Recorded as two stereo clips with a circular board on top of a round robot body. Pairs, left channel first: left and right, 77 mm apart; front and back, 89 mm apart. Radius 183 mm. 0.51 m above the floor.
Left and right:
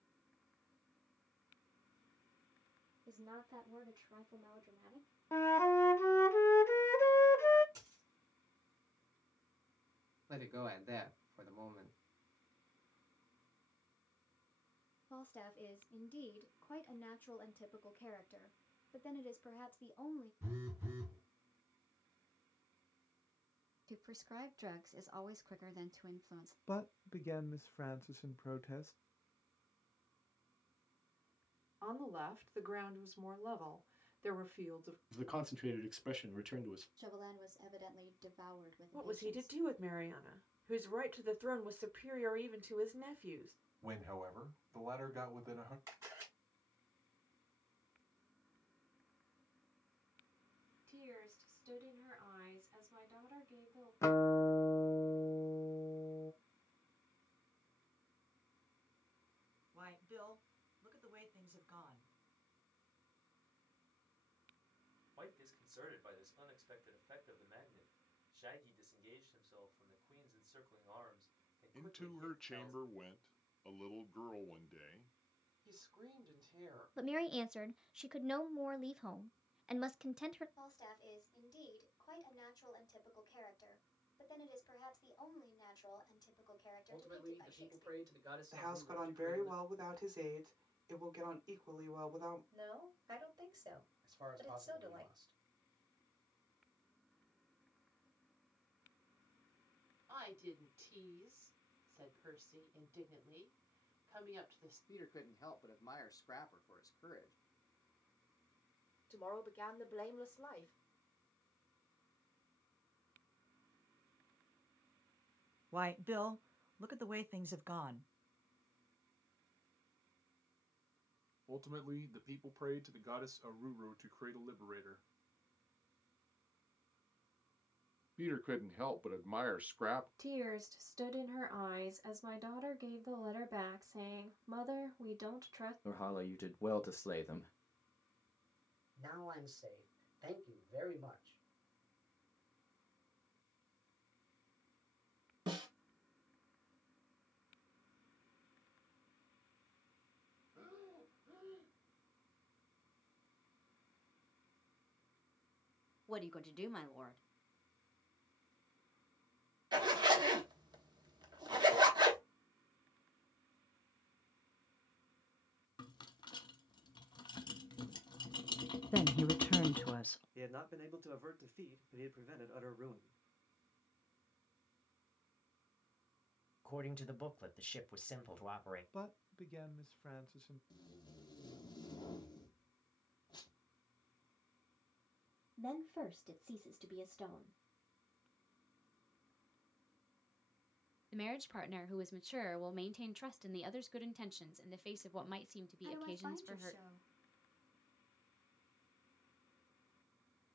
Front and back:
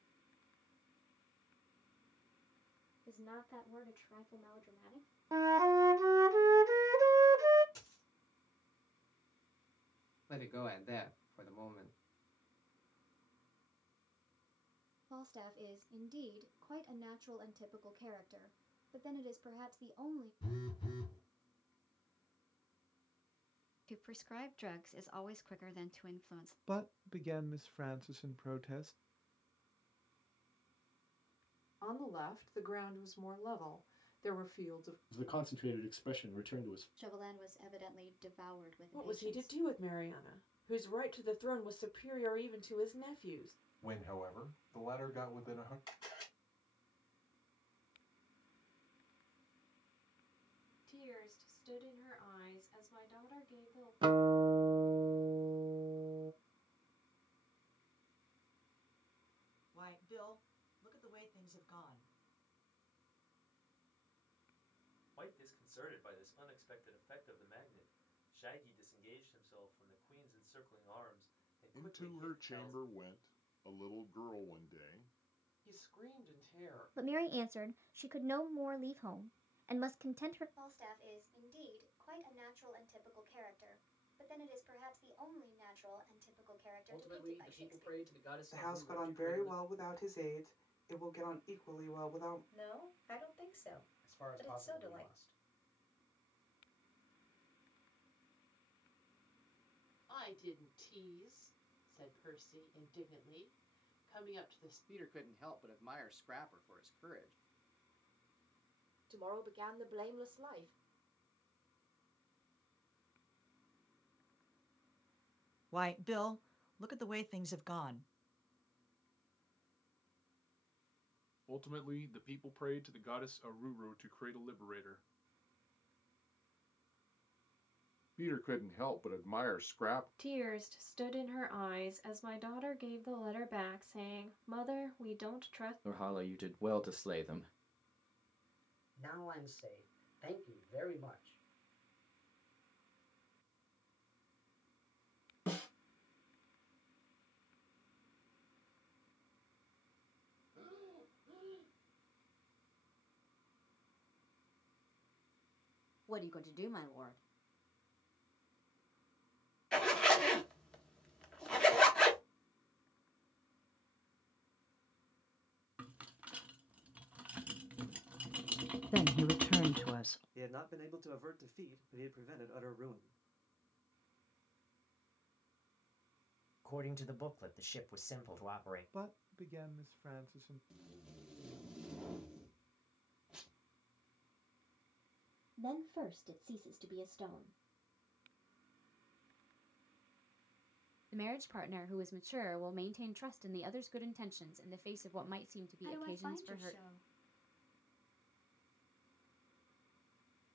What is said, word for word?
Is not that word a trifle melodramatic? Let it go at that for the moment. Falstaff is, indeed, quite a natural and typical character, but then it is perhaps the only... To prescribe drugs is always quicker than to influence. But, began Miss Frances in protest. On the left, the ground was more level. There were fields of... The concentrated expression returned to us. Chauvelin was evidently devoured with What impatience. Was he to do with Mariana, whose right to the throne was superior even to his nephew's? When, however, the latter got within a hundred... Tears stood in her eyes as my daughter gave the... Why, Bill, look at the way things have gone. Quite disconcerted by this unexpected effect of the magnet, Shaggy disengaged himself from the Queen's encircling arms and quickly... Into her chamber went a little girl one day. He screamed in terror. But Mary answered she could no more leave home, and must content her... Falstaff is, indeed, quite a natural and typical character, but then it is perhaps the only natural and typical character Ultimately, depicted by the people Shakespeare. Prayed to the goddess the house got on very well without his aid. It will get on equally well without... No, I don't think so. As far as but possible, it's so delightful. I didn't tease, said Percy indignantly, coming up to the... Peter couldn't help but admire Scrapper for his courage. Tomorrow began the blameless life. Why, Bill, look at the way things have gone. Ultimately, the people prayed to the goddess Aruru to create a liberator. Peter couldn't help but admire Scrap. Tears stood in her eyes as my daughter gave the letter back, saying, Mother, we don't trust... Norhala, you did well to slay them. Now I'm safe. Thank you very much. What are you going to do, my lord? Then he returned to us. He had not been able to avert defeat, but he had prevented utter ruin. According to the booklet, the ship was simple to operate. But, began Miss Frances and... Then first it ceases to be a stone. The marriage partner who is mature will maintain trust in the other's good intentions in the face of what might seem to be How occasions for hurt. Show?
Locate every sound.
3.1 s a woman speaking: 75° right, 1.6 m; by 5.1 s 50° right, 2.5 m
5.3 s a flute: 140° left, 0.7 m
7.8 s a dropped coin: 50° right, 3 m
10.3 s a man speaking: 55° right, 1.6 m
15.1 s a woman speaking: 155° left, 1.4 m
20.4 s a phone buzzing: 35° right, 3 m
23.9 s a woman speaking: 80° right, 1.0 m
26.7 s a man speaking: 100° left, 0.7 m
31.8 s a woman speaking: 35° right, 1.8 m
35.1 s a man speaking: 5° right, 1.5 m
37.0 s a woman speaking: 100° right, 1.7 m
38.9 s a woman speaking: 25° right, 1.5 m
43.8 s a man speaking: 50° right, 2 m
45.9 s a camera shutter: 35° right, 3.5 m
50.9 s a woman speaking: 40° right, 4 m
54.0 s a guitar: 145° left, 0.6 m
59.7 s a man speaking: 30° right, 3 m
65.2 s a man speaking: 60° right, 3.5 m
71.7 s a man speaking: 10° left, 0.9 m
75.7 s a woman speaking: 65° right, 3 m
77.0 s a woman speaking: 160° right, 0.7 m
80.6 s a woman speaking: 120° left, 2.5 m
86.9 s a man speaking: 50° right, 3.5 m
88.5 s a woman speaking: 50° right, 3 m
92.5 s a woman speaking: 65° right, 3 m
94.0 s a man speaking: 60° right, 3 m
100.1 s a woman speaking: 35° right, 3 m
104.9 s a man speaking: 95° left, 1.1 m
109.1 s a woman speaking: 155° left, 2 m
115.7 s a man speaking: 85° right, 0.8 m
121.5 s a man speaking: 70° right, 1.1 m
128.2 s a man speaking: 35° right, 1.0 m
130.2 s a woman speaking: 105° right, 1.4 m
135.8 s a man speaking: 110° left, 0.8 m
139.0 s a man speaking: 65° right, 3 m
145.5 s a snare drum: 65° right, 3.5 m
150.6 s breathing: 160° right, 0.7 m
156.1 s a woman speaking: 15° left, 1.1 m
159.7 s a zipper: 80° right, 1.4 m
165.8 s a rattle: 105° left, 0.6 m
168.9 s a woman speaking: 55° left, 0.7 m
170.3 s a man speaking: 135° right, 1.3 m
176.7 s a man speaking: 30° left, 1.5 m
178.9 s a man speaking: 155° left, 0.9 m
180.7 s tape being pulled: 100° left, 1.0 m
185.6 s a woman speaking: straight behind, 1.4 m
191.1 s a woman speaking: 170° right, 0.8 m
195.8 s a woman speaking: 60° right, 1.5 m